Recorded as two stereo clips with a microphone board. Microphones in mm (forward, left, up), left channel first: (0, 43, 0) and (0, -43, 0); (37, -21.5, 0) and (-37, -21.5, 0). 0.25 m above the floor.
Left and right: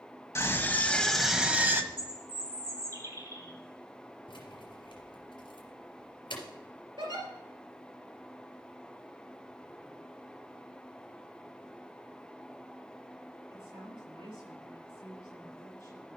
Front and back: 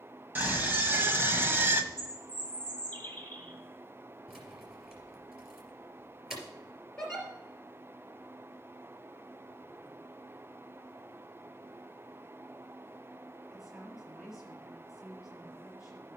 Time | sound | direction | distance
0.3 | a scream | 125° left | 1.4 m
1.9 | a bird | 70° right | 2.5 m
4.3 | keys jangling | 100° left | 3 m
7.0 | a giggle | 80° right | 3 m
13.5 | a woman speaking | 100° right | 5 m